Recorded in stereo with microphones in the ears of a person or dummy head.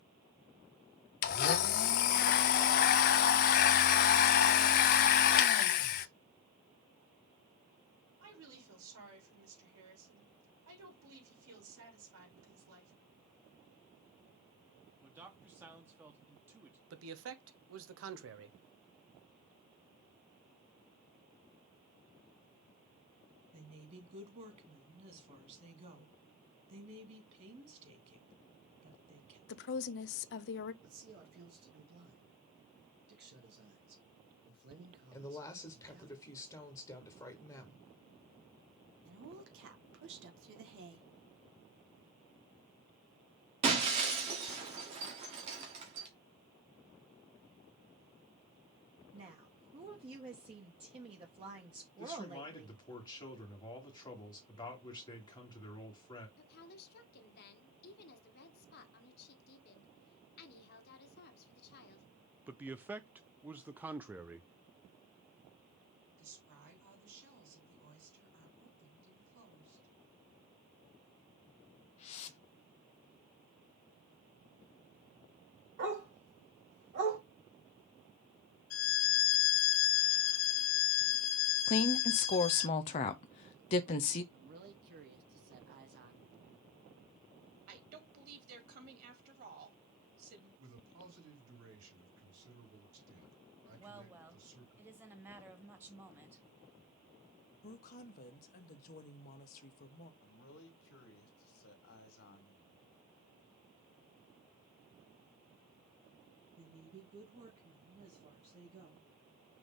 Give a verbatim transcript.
Doctor Silence felt intuitive. But the effect was the contrary. They may be good workmen as far as they go. They may be painstaking, but they can... The prosiness of the original... But Seod feels to be blind. Dick shut his eyes. And flaming colors... And the lasses peppered a few stones down to frighten them. An old cat pushed up through the hay. You has seen Timmy the Flying Squirrel. This reminded lately. The poor children of all the troubles about which they'd come to their old friend. The pallor struck him then, even as the red spot on her cheek deepened, and he held out his arms for the child. But the effect was the contrary. Describe how the shells of the oyster are opened and closed. Clean and score small trout. Dip and see. Really curious to set eyes on. I don't believe they're coming after all. Sid. With a positive duration of considerable extent. I well, well, it isn't a matter of much moment. Her convent and adjoining monastery for monks. I'm really curious to set eyes on. They may be good workmen as far as they go.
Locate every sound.
1.2 s a blender: 45° left (ahead or behind), 0.6 m
8.2 s a woman speaking: 75° right (ahead or behind), 4 m
15.0 s a man speaking: 10° right (ahead or behind), 1.2 m
16.9 s a man speaking: 75° right (ahead or behind), 1.2 m
23.5 s a woman speaking: 35° right (ahead or behind), 2.5 m
29.5 s a woman speaking: 60° left (ahead or behind), 0.7 m
30.8 s a man speaking: 50° right (ahead or behind), 3 m
35.1 s a woman speaking: 20° left (ahead or behind), 1.3 m
39.0 s a woman speaking: 65° right (ahead or behind), 1.8 m
43.6 s breaking glass: 20° right (ahead or behind), 1.4 m
49.1 s a woman speaking: 30° right (ahead or behind), 1.3 m
52.0 s a man speaking: 25° left (ahead or behind), 2.5 m
56.4 s a woman speaking: 60° left (ahead or behind), 1.6 m
62.5 s a man speaking: 5° right (ahead or behind), 0.5 m
66.2 s a woman speaking: 65° right (ahead or behind), 5 m
72.0 s a whoosh: 40° left (ahead or behind), 0.9 m
75.8 s a dog barking: 55° right (ahead or behind), 4 m
78.7 s a violin: 80° left, 0.9 m
81.7 s a woman speaking: 35° left (ahead or behind), 0.6 m
84.3 s a man speaking: 55° right (ahead or behind), 1.1 m
87.7 s a woman speaking: 50° right (ahead or behind), 3 m
90.6 s a man speaking: 75° right (ahead or behind), 4 m
93.8 s a woman speaking: 10° right (ahead or behind), 1.6 m
97.6 s a woman speaking: 50° left (ahead or behind), 1.2 m
100.2 s a man speaking: 70° left (ahead or behind), 2 m
106.6 s a woman speaking: 35° right (ahead or behind), 2.5 m